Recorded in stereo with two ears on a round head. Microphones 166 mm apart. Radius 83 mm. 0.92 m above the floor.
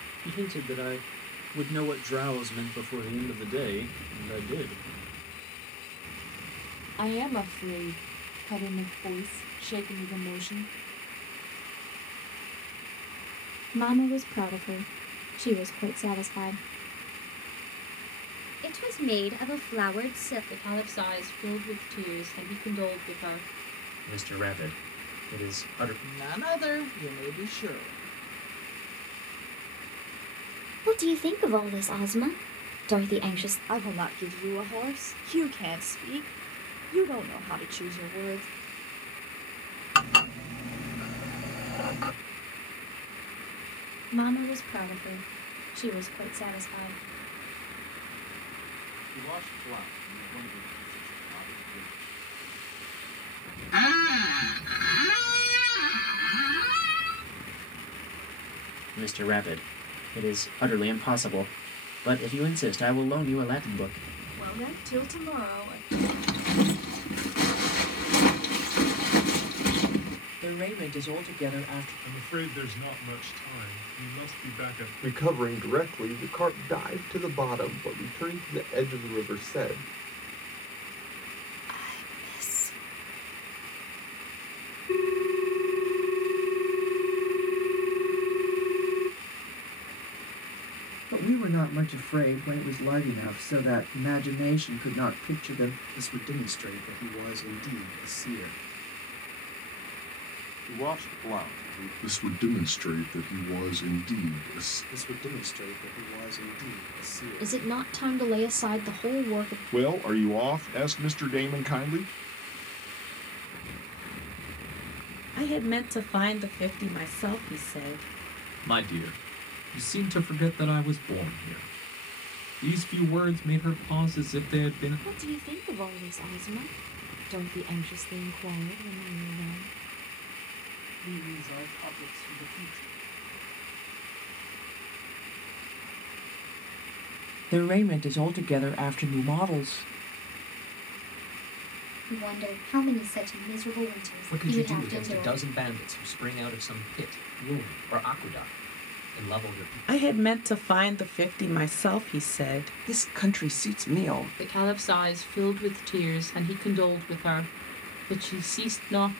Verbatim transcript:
He hinted that I would know what drowse meant before the end of the day, and I did. I am afraid, cut in a voice, shaken with emotion. Mama was proud of her. She was quite satisfied. It was made of a flowered silk. The Calip's eyes filled with tears, and he condoled with her. Mister Rabbit, it is utter... None other, you may be sure. What do you think of all this, Ozma? Dorothy anxious. I will not give you a horse. You can't speak. You don't know how to choose your words. Mama was proud of her. She was quite satisfied. He washed flat and was one of the pieces out of the village. Mister Rabbit, it is utterly impossible, but if you insist, I will loan you a Latin book. Well then, till tomorrow. The raiment is altogether after... I'm afraid there's not much time. We must be back at... Recovering directly, the cart dived to the bottom, but returning to the edge of the river said, I miss... But we were not much afraid when it was light enough so that imagination could not picture them. This would demonstrate that he was indeed a seer. He washed blood. This would demonstrate that he was indeed a seer. This would demonstrate that he was indeed a seer. Is it not time to lay aside the whole work of... Well, are you off? Asked Mister Damon kindly. I had meant to find the fifty myself, he said. My dear, you seem to forget that I was born here. These few words made her pause as if they had been... What do you think of all this, Ozma? Dorothy anxiously inquired when they were alone. These are topics for the future. The raiment is altogether after new models. He wondered how many such miserable winters what could you do against a dozen bandits who spring out of some pit, room, or aqueduct and level your people? I had meant to find the fifty myself, he said. This country suits me all. The Calip's eyes filled with tears, and he condoled with her. But she ceased not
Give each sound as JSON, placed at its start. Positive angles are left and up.
{"t": 0.2, "sound": "a man speaking", "side_deg": -20, "distance_m": 1.4}
{"t": 7.0, "sound": "a woman speaking", "side_deg": 30, "distance_m": 0.9}
{"t": 13.7, "sound": "a woman speaking", "side_deg": 40, "distance_m": 0.7}
{"t": 18.6, "sound": "a woman speaking", "side_deg": 50, "distance_m": 0.6}
{"t": 20.5, "sound": "a woman speaking", "side_deg": 55, "distance_m": 1.5}
{"t": 24.1, "sound": "a man speaking", "side_deg": 70, "distance_m": 1.4}
{"t": 26.0, "sound": "a woman speaking", "side_deg": 55, "distance_m": 0.7}
{"t": 30.9, "sound": "a woman speaking", "side_deg": -30, "distance_m": 0.9}
{"t": 33.7, "sound": "a woman speaking", "side_deg": -35, "distance_m": 0.6}
{"t": 40.0, "sound": "dishes clattering", "side_deg": 75, "distance_m": 0.9}
{"t": 44.1, "sound": "a woman speaking", "side_deg": 70, "distance_m": 1.7}
{"t": 49.1, "sound": "a man speaking", "side_deg": 40, "distance_m": 1.5}
{"t": 53.7, "sound": "a squeak", "side_deg": 50, "distance_m": 0.5}
{"t": 59.0, "sound": "a man speaking", "side_deg": 25, "distance_m": 0.6}
{"t": 64.4, "sound": "a woman speaking", "side_deg": 70, "distance_m": 1.7}
{"t": 65.9, "sound": "a zipper", "side_deg": 60, "distance_m": 1.3}
{"t": 70.4, "sound": "a woman speaking", "side_deg": 60, "distance_m": 1.8}
{"t": 72.0, "sound": "a man speaking", "side_deg": 65, "distance_m": 1.8}
{"t": 75.0, "sound": "a man speaking", "side_deg": 5, "distance_m": 1.2}
{"t": 81.7, "sound": "whispering", "side_deg": 65, "distance_m": 1.7}
{"t": 84.9, "sound": "a ringtone", "side_deg": 75, "distance_m": 1.4}
{"t": 91.1, "sound": "a woman speaking", "side_deg": 70, "distance_m": 1.2}
{"t": 96.0, "sound": "a man speaking", "side_deg": 65, "distance_m": 1.7}
{"t": 100.7, "sound": "a man speaking", "side_deg": 20, "distance_m": 0.8}
{"t": 102.0, "sound": "a man speaking", "side_deg": 60, "distance_m": 1.0}
{"t": 104.9, "sound": "a man speaking", "side_deg": 35, "distance_m": 1.1}
{"t": 107.4, "sound": "a woman speaking", "side_deg": -30, "distance_m": 0.6}
{"t": 109.7, "sound": "a man speaking", "side_deg": -5, "distance_m": 0.6}
{"t": 115.4, "sound": "a woman speaking", "side_deg": 35, "distance_m": 1.1}
{"t": 118.7, "sound": "a man speaking", "side_deg": 70, "distance_m": 1.2}
{"t": 125.0, "sound": "a woman speaking", "side_deg": -30, "distance_m": 0.7}
{"t": 131.0, "sound": "a woman speaking", "side_deg": 55, "distance_m": 1.7}
{"t": 137.5, "sound": "a woman speaking", "side_deg": 10, "distance_m": 0.7}
{"t": 142.1, "sound": "a woman speaking", "side_deg": 50, "distance_m": 1.6}
{"t": 144.3, "sound": "a man speaking", "side_deg": 65, "distance_m": 1.6}
{"t": 149.9, "sound": "a woman speaking", "side_deg": 40, "distance_m": 0.6}
{"t": 152.9, "sound": "a woman speaking", "side_deg": 5, "distance_m": 0.6}
{"t": 154.4, "sound": "a woman speaking", "side_deg": 60, "distance_m": 1.2}